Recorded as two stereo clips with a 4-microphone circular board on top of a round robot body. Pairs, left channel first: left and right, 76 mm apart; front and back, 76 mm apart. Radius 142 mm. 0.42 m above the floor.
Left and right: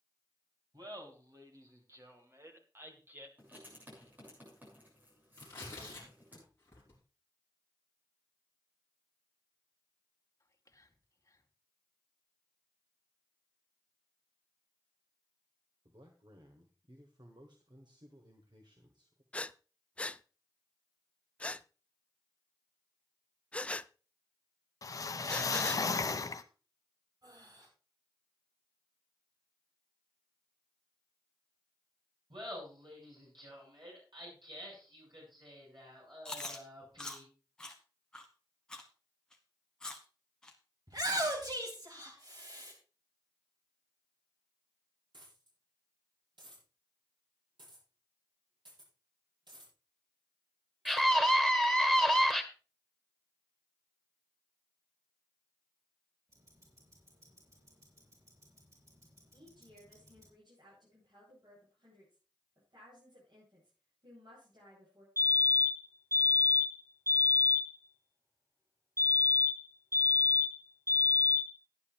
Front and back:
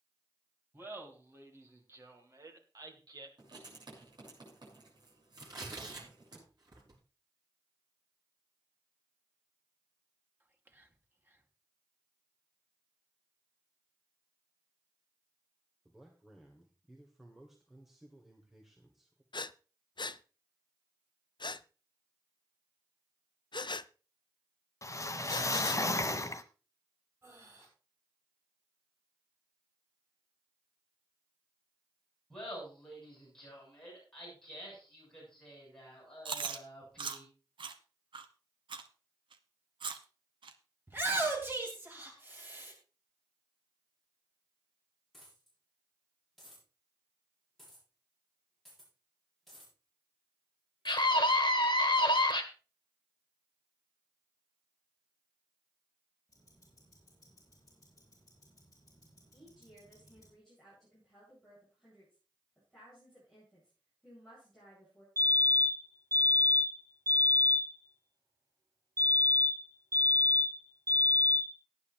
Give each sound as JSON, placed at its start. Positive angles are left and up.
{"t": 0.7, "sound": "laughter", "azimuth_deg": -120, "distance_m": 3.5}
{"t": 3.4, "sound": "writing", "azimuth_deg": -155, "distance_m": 7.5}
{"t": 5.4, "sound": "tearing paper", "azimuth_deg": 150, "distance_m": 6.0}
{"t": 10.4, "sound": "whispering", "azimuth_deg": 125, "distance_m": 1.9}
{"t": 15.8, "sound": "a man speaking", "azimuth_deg": -95, "distance_m": 1.9}
{"t": 19.3, "sound": "breathing", "azimuth_deg": 15, "distance_m": 0.5}
{"t": 24.8, "sound": "a whoosh", "azimuth_deg": 50, "distance_m": 0.5}
{"t": 27.2, "sound": "breathing", "azimuth_deg": -120, "distance_m": 7.0}
{"t": 32.3, "sound": "laughter", "azimuth_deg": -80, "distance_m": 7.0}
{"t": 36.2, "sound": "chewing", "azimuth_deg": 170, "distance_m": 1.0}
{"t": 40.9, "sound": "a shout", "azimuth_deg": -120, "distance_m": 3.5}
{"t": 45.1, "sound": "a dropped coin", "azimuth_deg": -90, "distance_m": 8.5}
{"t": 50.9, "sound": "a scream", "azimuth_deg": -10, "distance_m": 1.8}
{"t": 56.3, "sound": "ticking", "azimuth_deg": -45, "distance_m": 6.5}
{"t": 59.3, "sound": "a woman speaking", "azimuth_deg": -85, "distance_m": 9.5}
{"t": 65.2, "sound": "a fire alarm", "azimuth_deg": -140, "distance_m": 5.0}